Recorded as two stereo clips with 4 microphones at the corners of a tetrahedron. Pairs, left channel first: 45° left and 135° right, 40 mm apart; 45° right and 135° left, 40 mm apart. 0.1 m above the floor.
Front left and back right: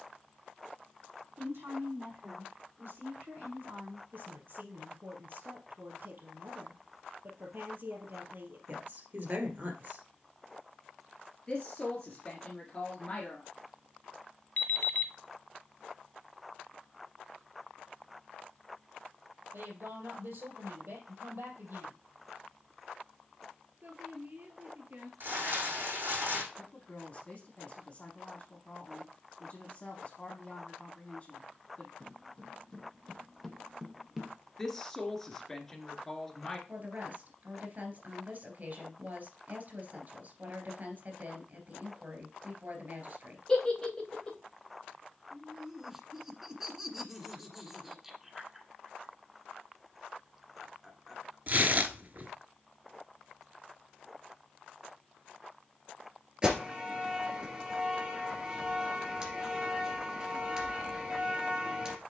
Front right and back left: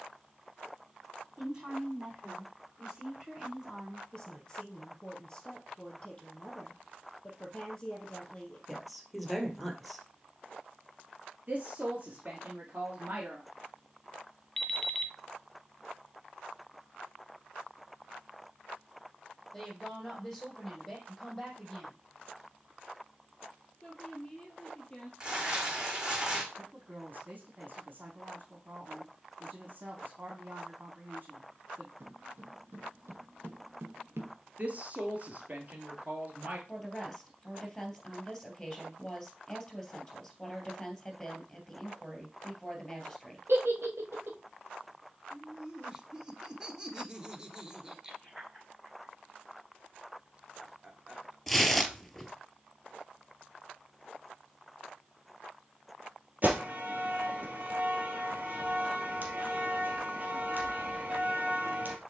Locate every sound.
1.4 s a woman speaking: 160° right, 5.5 m
4.1 s a woman speaking: 115° right, 3.5 m
8.7 s a woman speaking: 135° right, 1.8 m
11.5 s a woman speaking: 110° left, 2 m
14.6 s an alarm clock: 25° left, 0.8 m
19.5 s a woman speaking: 130° right, 3.5 m
23.8 s a woman speaking: 110° right, 2.5 m
25.2 s crumpling: 155° right, 5 m
26.5 s a woman speaking: 100° left, 4 m
32.0 s footsteps: 120° left, 2.5 m; by 34.4 s 145° left, 1.4 m
34.6 s a woman speaking: 125° left, 1.9 m
36.7 s a woman speaking: 125° right, 2.5 m
43.5 s a giggle: 115° left, 2.5 m
45.3 s laughter: 170° left, 1.6 m
51.5 s tearing paper: 130° right, 0.8 m
56.4 s an alarm: 165° left, 2.5 m